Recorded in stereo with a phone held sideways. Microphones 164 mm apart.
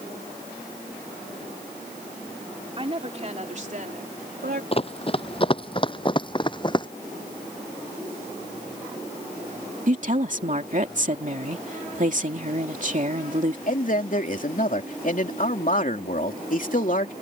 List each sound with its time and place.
2.8 s a woman speaking: 35° right (ahead or behind); by 4.6 s 70° right (ahead or behind)
4.7 s running footsteps: 35° left (ahead or behind); by 6.9 s 30° left (ahead or behind)
9.9 s a woman speaking: 55° right (ahead or behind)
13.7 s a man speaking: 55° left (ahead or behind)